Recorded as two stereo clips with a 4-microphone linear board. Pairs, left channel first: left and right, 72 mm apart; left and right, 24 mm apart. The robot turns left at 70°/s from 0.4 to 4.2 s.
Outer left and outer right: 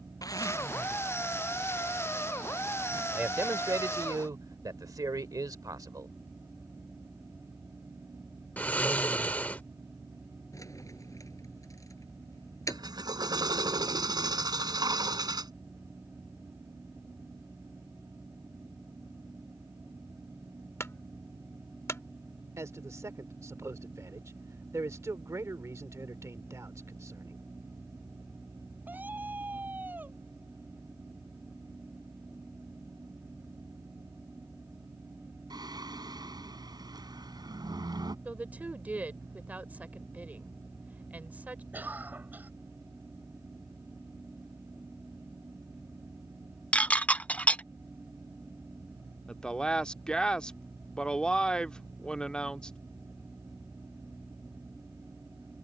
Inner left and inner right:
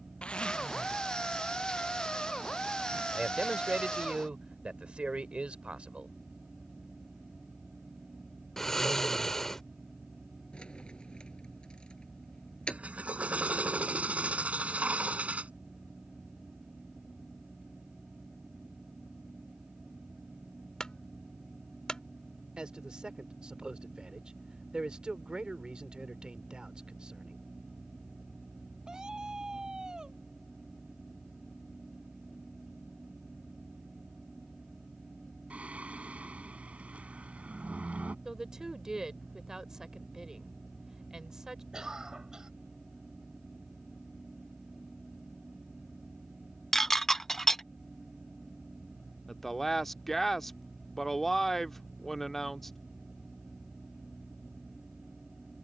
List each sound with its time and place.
0.2 s a zipper: 55° left (ahead or behind); by 3.0 s 50° right (ahead or behind)
3.1 s a man speaking: 20° right; by 6.2 s 95° right
8.6 s snoring: 20° left (ahead or behind)
10.5 s keys jangling: 50° left (ahead or behind)
12.7 s a drill: 75° right (ahead or behind)
20.8 s a clunk: 35° left (ahead or behind)
22.6 s a man speaking: 45° right (ahead or behind)
28.9 s a scream: 25° right (ahead or behind)
35.5 s singing: 75° right (ahead or behind)
38.2 s a woman speaking: 25° right (ahead or behind)
41.7 s a cough: 25° right (ahead or behind)
46.7 s dishes clattering: 20° left (ahead or behind)
49.3 s a woman speaking: 10° left (ahead or behind)